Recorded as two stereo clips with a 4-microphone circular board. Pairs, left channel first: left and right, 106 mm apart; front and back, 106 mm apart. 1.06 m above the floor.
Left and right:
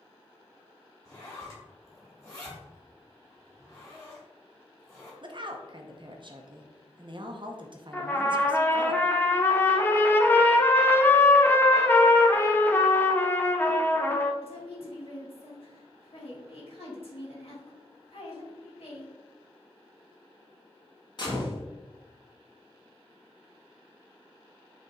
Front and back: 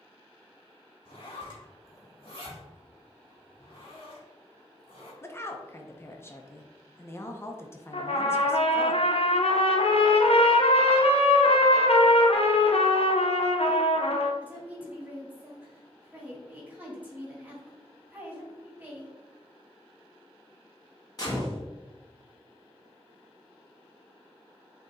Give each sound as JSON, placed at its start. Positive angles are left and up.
{"t": 1.1, "sound": "a zipper", "azimuth_deg": 30, "distance_m": 1.7}
{"t": 5.2, "sound": "a woman speaking", "azimuth_deg": -65, "distance_m": 0.6}
{"t": 7.9, "sound": "a trumpet", "azimuth_deg": 20, "distance_m": 0.6}
{"t": 14.4, "sound": "a woman speaking", "azimuth_deg": 105, "distance_m": 1.8}
{"t": 21.2, "sound": "a gunshot", "azimuth_deg": 50, "distance_m": 1.3}